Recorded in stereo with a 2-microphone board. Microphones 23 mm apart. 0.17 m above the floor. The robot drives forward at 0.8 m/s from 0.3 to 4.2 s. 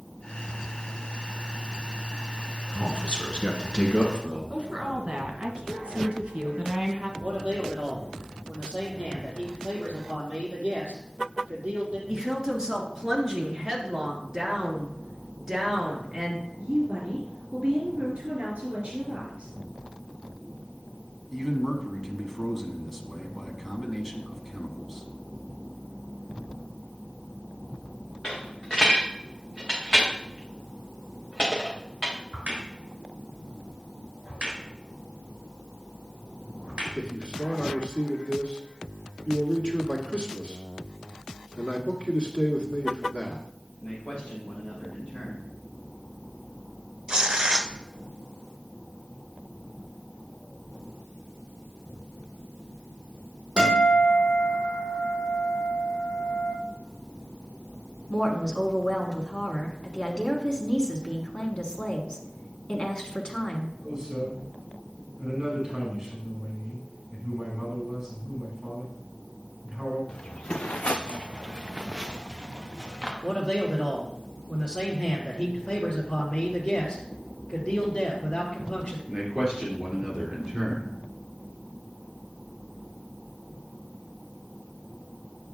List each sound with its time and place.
2.8 s a man speaking: 55° left (ahead or behind), 1.8 m; by 4.4 s 45° left (ahead or behind), 2 m
4.5 s a woman speaking: 50° right (ahead or behind), 1.7 m
7.2 s a man speaking: 60° right (ahead or behind), 4 m
12.1 s a woman speaking: 15° right (ahead or behind), 2 m
16.6 s a woman speaking: 50° right (ahead or behind), 3 m
21.3 s a man speaking: 5° left (ahead or behind), 1.1 m
28.2 s a dropped coin: 25° left (ahead or behind), 3 m
32.3 s a crack: 40° right (ahead or behind), 3 m
37.0 s a man speaking: 55° left (ahead or behind), 1.7 m
43.8 s a man speaking: 50° left (ahead or behind), 4 m
47.1 s tearing paper: 35° right (ahead or behind), 0.6 m
53.6 s a guitar: 35° right (ahead or behind), 4 m
58.1 s a woman speaking: 40° left (ahead or behind), 1.3 m
63.8 s a man speaking: 25° right (ahead or behind), 1.7 m
70.1 s footsteps: 50° left (ahead or behind), 1.3 m; by 73.1 s 10° right (ahead or behind), 2.5 m
73.2 s a man speaking: 40° left (ahead or behind), 1.5 m
79.1 s a man speaking: 20° right (ahead or behind), 3 m